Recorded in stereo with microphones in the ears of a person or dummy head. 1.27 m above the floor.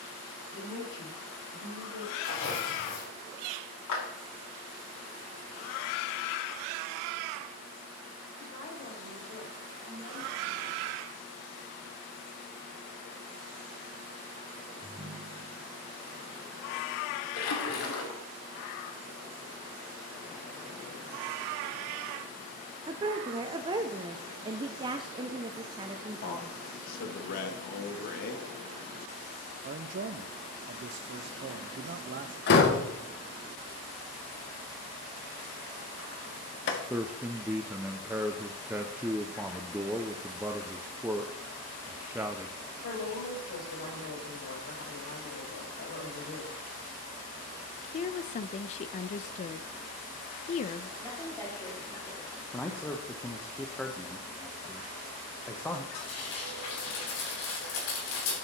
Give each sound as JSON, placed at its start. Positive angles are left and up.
{"t": 0.5, "sound": "a woman speaking", "side_deg": 60, "distance_m": 2.5}
{"t": 2.2, "sound": "tearing paper", "side_deg": 70, "distance_m": 5.5}
{"t": 3.9, "sound": "a clap", "side_deg": 85, "distance_m": 3.0}
{"t": 8.3, "sound": "a woman speaking", "side_deg": 45, "distance_m": 4.5}
{"t": 14.8, "sound": "a ringtone", "side_deg": -5, "distance_m": 2.0}
{"t": 17.3, "sound": "a splash", "side_deg": 75, "distance_m": 2.0}
{"t": 22.9, "sound": "a woman speaking", "side_deg": -20, "distance_m": 0.6}
{"t": 26.2, "sound": "a man speaking", "side_deg": 50, "distance_m": 1.7}
{"t": 29.6, "sound": "a man speaking", "side_deg": -40, "distance_m": 0.5}
{"t": 32.5, "sound": "a door slam", "side_deg": 60, "distance_m": 1.5}
{"t": 36.9, "sound": "a man speaking", "side_deg": -5, "distance_m": 0.6}
{"t": 42.8, "sound": "a woman speaking", "side_deg": 65, "distance_m": 6.5}
{"t": 47.9, "sound": "a woman speaking", "side_deg": 40, "distance_m": 0.6}
{"t": 51.0, "sound": "a woman speaking", "side_deg": 15, "distance_m": 3.0}
{"t": 52.5, "sound": "a man speaking", "side_deg": 10, "distance_m": 0.9}
{"t": 55.9, "sound": "frying", "side_deg": 75, "distance_m": 6.5}